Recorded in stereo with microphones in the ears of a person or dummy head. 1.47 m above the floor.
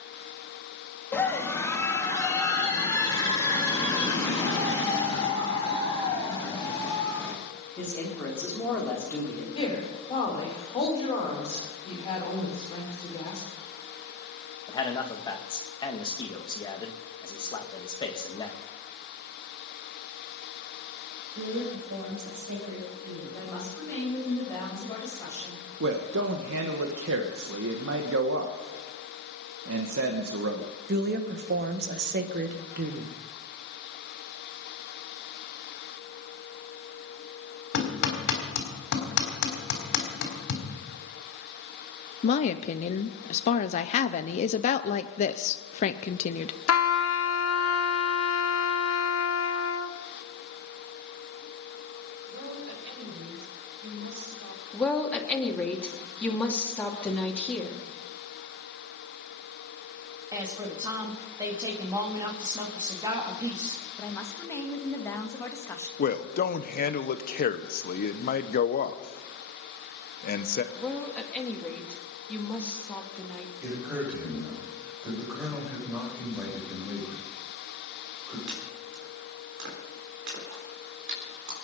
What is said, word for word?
His inference is more or less dubious. Here, Polly, hold your arms. You've had only the strength to gasp. I've had enough of bats and mosquitoes, he added, as he slapped at his face and neck. Here forms of sacred feeling that must remain within the bounds of our discussion. Well, don't handle it carelessly. It might go up and sadden to rubble. Julia performs a sacred duty. My opinion, as far as I have any, is about like this, Frank continued. Well, at any rate, you must stop the night here. As for the time, they've taken long enough to smoke a cigar apiece. But I must remain within the bounds of our discussion. Well, don't handle it carelessly. It might go off. And say... Well, at any rate, you must stop the night. It occurred to him now that the Colonel had not invited him later. Could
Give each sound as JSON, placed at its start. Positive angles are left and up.
{"t": 1.1, "sound": "a scream", "side_deg": 10, "distance_m": 1.9}
{"t": 7.8, "sound": "a man speaking", "side_deg": 10, "distance_m": 4.0}
{"t": 9.6, "sound": "a woman speaking", "side_deg": 30, "distance_m": 5.5}
{"t": 14.7, "sound": "a man speaking", "side_deg": 25, "distance_m": 2.0}
{"t": 21.4, "sound": "a woman speaking", "side_deg": -85, "distance_m": 5.5}
{"t": 23.3, "sound": "a woman speaking", "side_deg": 20, "distance_m": 7.5}
{"t": 25.8, "sound": "a man speaking", "side_deg": -80, "distance_m": 1.2}
{"t": 30.9, "sound": "a woman speaking", "side_deg": -55, "distance_m": 1.4}
{"t": 37.7, "sound": "hammering", "side_deg": 65, "distance_m": 3.5}
{"t": 42.2, "sound": "a woman speaking", "side_deg": 40, "distance_m": 0.6}
{"t": 46.7, "sound": "a trumpet", "side_deg": 75, "distance_m": 1.1}
{"t": 52.2, "sound": "a woman speaking", "side_deg": -70, "distance_m": 6.5}
{"t": 54.7, "sound": "a woman speaking", "side_deg": 5, "distance_m": 2.5}
{"t": 60.3, "sound": "a woman speaking", "side_deg": -20, "distance_m": 2.5}
{"t": 64.0, "sound": "a woman speaking", "side_deg": 15, "distance_m": 1.7}
{"t": 66.0, "sound": "a man speaking", "side_deg": 50, "distance_m": 0.9}
{"t": 70.7, "sound": "a woman speaking", "side_deg": 5, "distance_m": 1.9}
{"t": 73.6, "sound": "a man speaking", "side_deg": -10, "distance_m": 6.5}
{"t": 78.5, "sound": "chopping", "side_deg": -65, "distance_m": 4.0}